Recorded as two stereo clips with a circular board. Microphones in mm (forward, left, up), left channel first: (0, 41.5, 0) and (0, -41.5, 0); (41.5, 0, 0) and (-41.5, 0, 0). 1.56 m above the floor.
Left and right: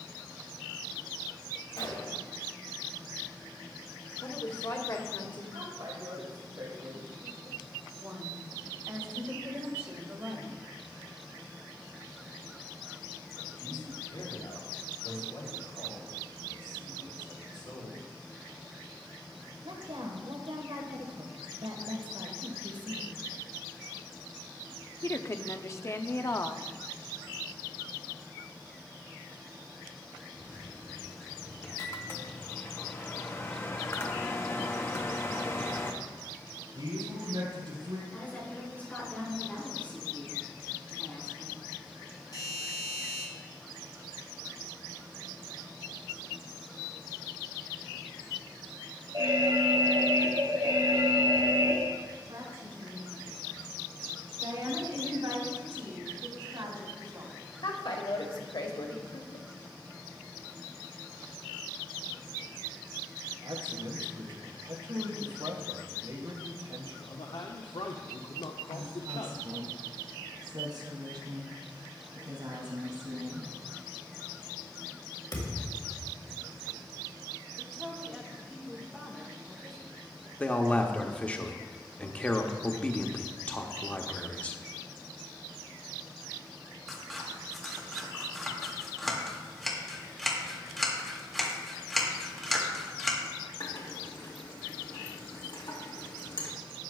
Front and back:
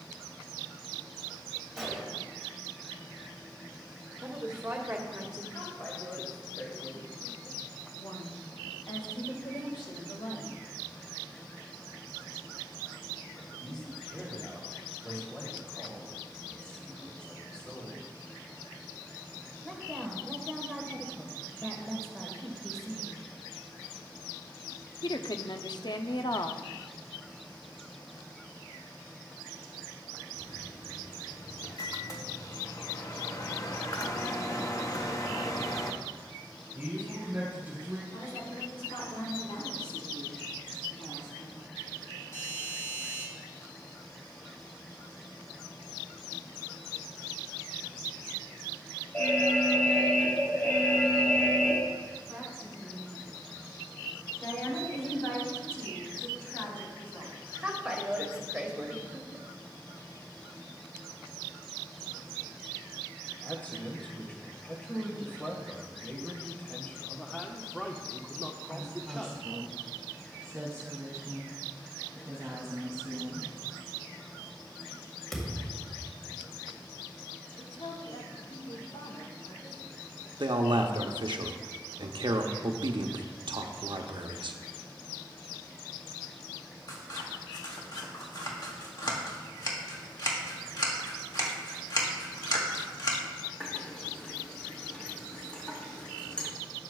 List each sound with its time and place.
1.8 s a gunshot: 90° left, 2.5 m
4.2 s a woman speaking: 110° left, 1.6 m
5.5 s a woman speaking: 65° right, 1.5 m
7.9 s a woman speaking: 30° right, 1.8 m
13.3 s a man speaking: 80° left, 3 m
19.6 s a woman speaking: 80° right, 1.5 m
25.0 s a woman speaking: 35° left, 0.6 m
30.4 s a microwave: 35° left, 0.7 m
36.8 s a man speaking: 115° right, 3.5 m
38.1 s a woman speaking: 20° left, 4 m
42.3 s a doorbell: 60° left, 4 m
49.1 s an alarm: 65° right, 2 m
52.3 s a woman speaking: 80° right, 3 m
54.4 s a woman speaking: 60° right, 3 m
57.6 s a woman speaking: 105° left, 1.5 m
63.4 s a man speaking: 70° right, 1.6 m
67.0 s a man speaking: 85° left, 0.7 m
68.7 s a woman speaking: 115° right, 2.5 m
75.3 s a thud: 85° left, 2 m
77.6 s a woman speaking: 5° right, 1.4 m
80.4 s a man speaking: 160° left, 0.7 m
86.9 s scissors: straight ahead, 1.7 m
93.6 s a running tap: 75° left, 1.9 m